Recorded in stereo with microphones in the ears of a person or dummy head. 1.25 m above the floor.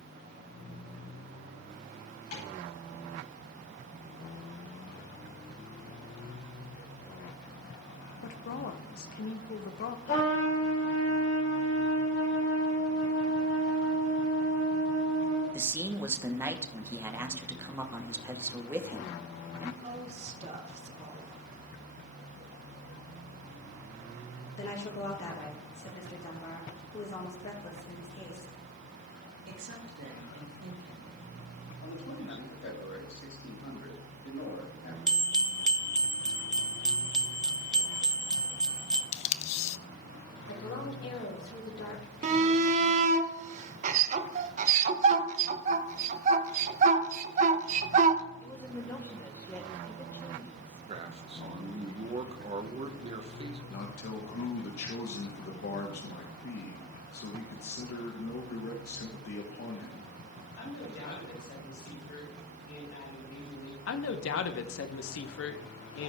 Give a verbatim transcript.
What bars? Can you pull the bars? The scene was the night when he had asked her to come up on his pedestal with him. Oh, stuff. Then I shall go out that way, said Mister Dunbar, who was almost breathless in his haste. Except then, in thinking. On the twenty-ninth of February, sixteen hundred, the North Hamlet. The long arrow through the dark. It was in the document, yet not crafts on New York are worth their fate, not till who the chosen for the barbs might be, so we considered no direct sympathy upon him. I'm no doubt of it, said Miss Seaford, in I'm no doubt of it, said Miss Seaford,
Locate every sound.
2.3 s tapping: 60° left (ahead or behind), 4.5 m
8.2 s a woman speaking: 55° left (ahead or behind), 0.7 m
10.1 s a trumpet: 80° left, 4.5 m
15.5 s a man speaking: 15° right (ahead or behind), 1.0 m
19.8 s a woman speaking: 35° right (ahead or behind), 1.9 m
24.5 s a woman speaking: 40° left (ahead or behind), 1.8 m
29.5 s a woman speaking: 65° right (ahead or behind), 1.6 m
31.8 s a man speaking: 70° left (ahead or behind), 5 m
35.1 s a bell: 5° left (ahead or behind), 0.6 m
39.1 s tape being pulled: 40° left (ahead or behind), 0.6 m
40.5 s a woman speaking: 70° left (ahead or behind), 3 m
42.2 s a shout: 45° right (ahead or behind), 0.8 m
48.4 s a woman speaking: 10° left (ahead or behind), 1.2 m
50.9 s a man speaking: 30° right (ahead or behind), 0.8 m
53.7 s a man speaking: 60° left (ahead or behind), 1.2 m
60.6 s a man speaking: 80° left, 5.5 m
63.9 s a man speaking: 85° left, 0.7 m